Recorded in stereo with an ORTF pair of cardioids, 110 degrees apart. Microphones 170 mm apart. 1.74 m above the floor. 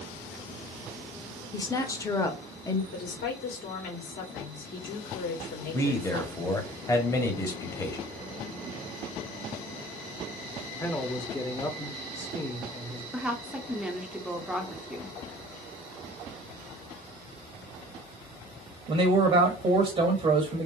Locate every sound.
1.5 s a woman speaking: 20° left, 1.0 m
2.9 s a woman speaking: 70° left, 2 m
5.7 s a man speaking: 20° left, 1.1 m
10.8 s a man speaking: 15° left, 0.9 m
13.1 s a woman speaking: 5° right, 0.8 m
18.9 s a man speaking: 40° right, 1.1 m